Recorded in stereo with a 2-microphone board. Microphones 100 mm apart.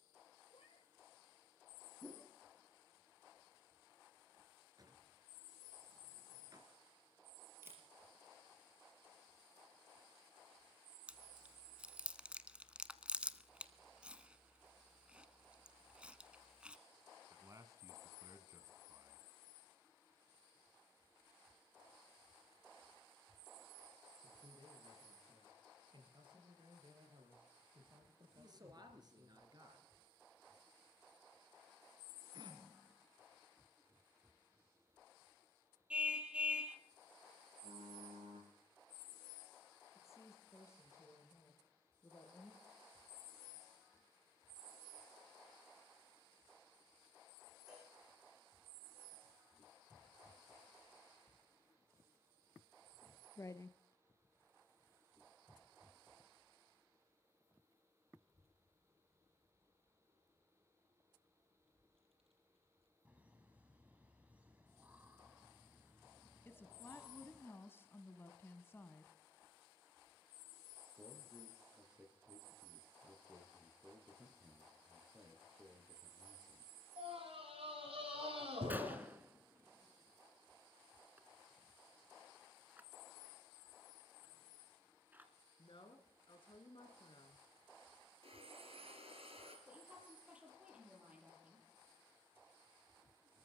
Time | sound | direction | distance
0.5 | a cat meowing | 70° left (ahead or behind) | 1.7 m
2.0 | a whoosh | 5° right (ahead or behind) | 2.5 m
4.8 | a drawer | 40° right (ahead or behind) | 1.9 m
7.6 | a camera shutter | 25° right (ahead or behind) | 4.5 m
11.1 | chewing | 10° right (ahead or behind) | 0.8 m
17.3 | a man speaking | 35° right (ahead or behind) | 1.3 m
24.2 | a man speaking | 55° right (ahead or behind) | 4 m
28.4 | a man speaking | 45° right (ahead or behind) | 2.5 m
32.3 | throat clearing | 45° right (ahead or behind) | 3 m
35.9 | a car horn | 10° right (ahead or behind) | 2.5 m
37.6 | typing on a keyboard | 70° right (ahead or behind) | 6 m
40.0 | a woman speaking | 30° left (ahead or behind) | 5 m
47.7 | a cowbell | 5° right (ahead or behind) | 9.5 m
51.3 | writing | 35° left (ahead or behind) | 0.7 m
58.2 | a child speaking | 75° right (ahead or behind) | 5 m
63.0 | laughter | 15° right (ahead or behind) | 1.4 m
66.5 | a woman speaking | 20° left (ahead or behind) | 1.1 m
71.0 | a man speaking | 15° right (ahead or behind) | 3 m
77.0 | a scream | 70° right (ahead or behind) | 7 m
78.7 | a gunshot | 20° right (ahead or behind) | 1.4 m
85.6 | a woman speaking | 55° left (ahead or behind) | 2.5 m
88.2 | breathing | 70° right (ahead or behind) | 3 m
89.7 | a woman speaking | 10° right (ahead or behind) | 6.5 m